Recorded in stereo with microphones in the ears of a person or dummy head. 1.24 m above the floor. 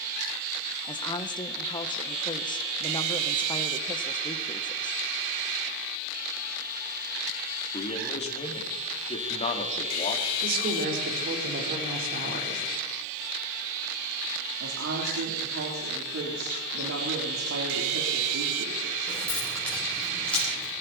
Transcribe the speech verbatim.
As honesty and culture increase, the number of inspired epistles decreases. Real is winning, if none of the what? The schools were told to make their last hours. As honesty and culture increase, the number of inspired epistles decreases.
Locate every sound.
0.9 s a woman speaking: 25° left (ahead or behind), 1.1 m
7.7 s a man speaking: 30° left (ahead or behind), 2.0 m
10.4 s a woman speaking: 50° right (ahead or behind), 4 m
14.6 s a woman speaking: 80° right, 3.5 m
19.1 s keys jangling: 5° left (ahead or behind), 4.5 m